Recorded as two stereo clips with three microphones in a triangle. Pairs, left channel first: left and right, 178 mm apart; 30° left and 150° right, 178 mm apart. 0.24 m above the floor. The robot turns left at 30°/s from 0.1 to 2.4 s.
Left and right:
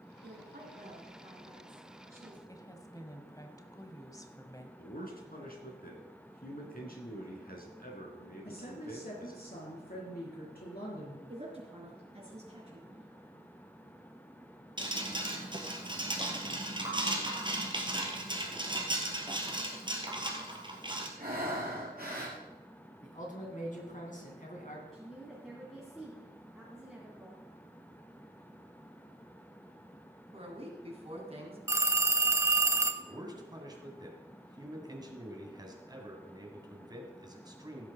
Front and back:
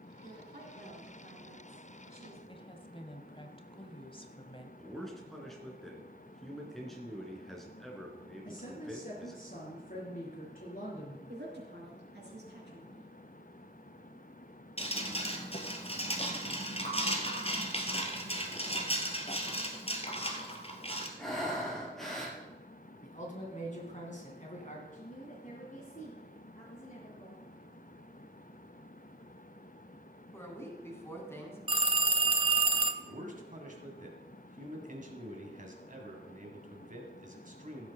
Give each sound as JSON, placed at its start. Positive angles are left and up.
{"t": 0.2, "sound": "a woman speaking", "azimuth_deg": -105, "distance_m": 3.5}
{"t": 2.5, "sound": "a woman speaking", "azimuth_deg": 40, "distance_m": 1.0}
{"t": 4.8, "sound": "a man speaking", "azimuth_deg": 120, "distance_m": 2.5}
{"t": 8.4, "sound": "a woman speaking", "azimuth_deg": 65, "distance_m": 4.5}
{"t": 11.3, "sound": "a woman speaking", "azimuth_deg": -145, "distance_m": 4.5}
{"t": 14.8, "sound": "dripping", "azimuth_deg": -30, "distance_m": 1.4}
{"t": 21.2, "sound": "breathing", "azimuth_deg": -60, "distance_m": 2.5}
{"t": 23.0, "sound": "a man speaking", "azimuth_deg": 65, "distance_m": 2.5}
{"t": 24.9, "sound": "a woman speaking", "azimuth_deg": 0, "distance_m": 2.0}
{"t": 30.3, "sound": "a woman speaking", "azimuth_deg": -45, "distance_m": 2.5}
{"t": 31.7, "sound": "a phone ringing", "azimuth_deg": -150, "distance_m": 0.6}
{"t": 33.0, "sound": "a man speaking", "azimuth_deg": -150, "distance_m": 1.9}